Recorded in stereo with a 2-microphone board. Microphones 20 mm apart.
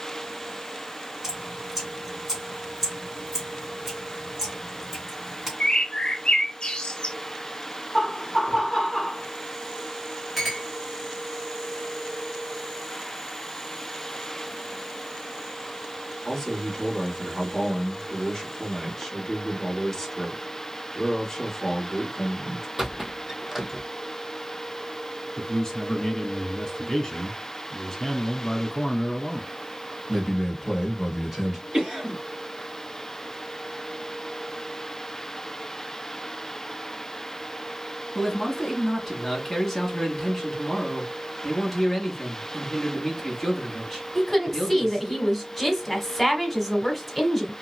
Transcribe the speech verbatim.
Also, he told Arthur how Balin, the worshipful knight, shall give the bauble a stroke, whereof shall fall great vengeance. The police never made any investigation. It was handled by the coroner alone. Maybe they had played by the attempt. Well, if Martha Ignatyevna carries out her intention tomorrow, they won't hear anything and hinder Dmitri Fyodorovich. He couldn't see that he was just as savage as the worst Injun.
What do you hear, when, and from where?
1.2 s dripping: 10° right (ahead or behind), 2 m
5.6 s a bird: 55° left (ahead or behind), 0.7 m
7.9 s laughter: 20° left (ahead or behind), 1.7 m
10.4 s a clink: 5° right (ahead or behind), 2 m
16.2 s a man speaking: 25° left (ahead or behind), 2.0 m
22.8 s a squeak: 15° right (ahead or behind), 0.8 m
25.4 s a man speaking: 30° left (ahead or behind), 1.4 m
30.1 s a man speaking: 20° right (ahead or behind), 1.9 m
31.7 s a cough: 45° right (ahead or behind), 2.0 m
38.1 s a man speaking: 10° left (ahead or behind), 1.9 m
44.1 s a woman speaking: 5° left (ahead or behind), 1.1 m